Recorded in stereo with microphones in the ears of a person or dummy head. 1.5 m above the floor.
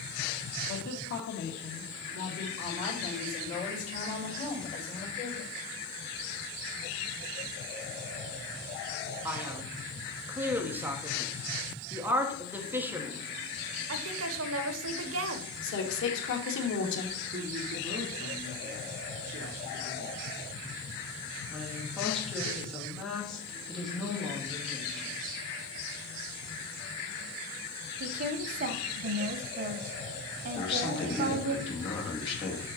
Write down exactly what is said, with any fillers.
With this proclamation now being online venues and villains turn on the film as their favorite. I know. Clearly, Socrates. The art of the fisherman. I think I shall never sleep again. Soak six crackers in water. When an imposture is a mask, it is no longer dangerous. He carried the sack to the North Forest and there's something here that I do not understand.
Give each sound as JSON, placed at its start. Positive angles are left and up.
{"t": 0.7, "sound": "a man speaking", "side_deg": 70, "distance_m": 1.8}
{"t": 2.6, "sound": "a woman speaking", "side_deg": 45, "distance_m": 5.0}
{"t": 9.2, "sound": "a man speaking", "side_deg": -5, "distance_m": 1.6}
{"t": 13.9, "sound": "a woman speaking", "side_deg": -85, "distance_m": 0.9}
{"t": 15.6, "sound": "a woman speaking", "side_deg": 80, "distance_m": 1.9}
{"t": 17.3, "sound": "a woman speaking", "side_deg": -45, "distance_m": 1.7}
{"t": 21.5, "sound": "a woman speaking", "side_deg": 5, "distance_m": 2.0}
{"t": 28.0, "sound": "a woman speaking", "side_deg": -40, "distance_m": 0.7}
{"t": 30.6, "sound": "a man speaking", "side_deg": 40, "distance_m": 2.5}